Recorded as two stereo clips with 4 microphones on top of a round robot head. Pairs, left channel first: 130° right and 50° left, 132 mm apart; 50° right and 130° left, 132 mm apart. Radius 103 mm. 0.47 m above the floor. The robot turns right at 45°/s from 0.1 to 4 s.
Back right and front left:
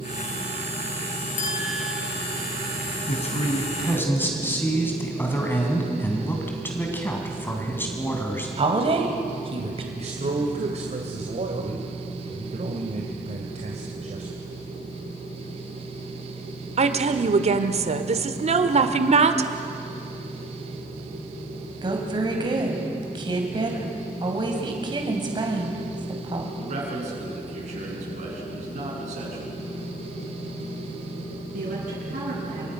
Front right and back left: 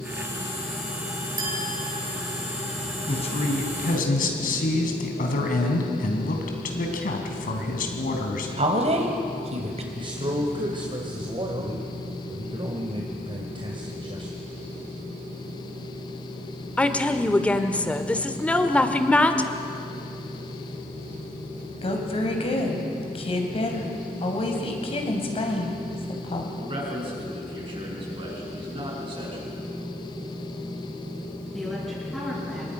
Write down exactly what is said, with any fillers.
The three peasants seized the other end and looked to the cat for his orders. Holiday? He repeats. He strove to express his loyalty, but he could only make a fantastic gesture. I tell you again, sir, this is no laughing matter. Goat very good. Kid better. Always eat kid in Spain, said Paul. Reference to the future in this question is not essential. The electric power plant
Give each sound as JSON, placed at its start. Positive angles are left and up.
{"t": 1.4, "sound": "a clink", "azimuth_deg": -165, "distance_m": 5.5}
{"t": 3.1, "sound": "a man speaking", "azimuth_deg": -100, "distance_m": 4.0}
{"t": 8.6, "sound": "a woman speaking", "azimuth_deg": 95, "distance_m": 2.5}
{"t": 9.9, "sound": "a man speaking", "azimuth_deg": 80, "distance_m": 2.0}
{"t": 16.8, "sound": "a woman speaking", "azimuth_deg": 30, "distance_m": 1.5}
{"t": 21.8, "sound": "a woman speaking", "azimuth_deg": -5, "distance_m": 4.0}
{"t": 26.6, "sound": "a man speaking", "azimuth_deg": 80, "distance_m": 7.0}
{"t": 31.5, "sound": "a woman speaking", "azimuth_deg": 40, "distance_m": 8.0}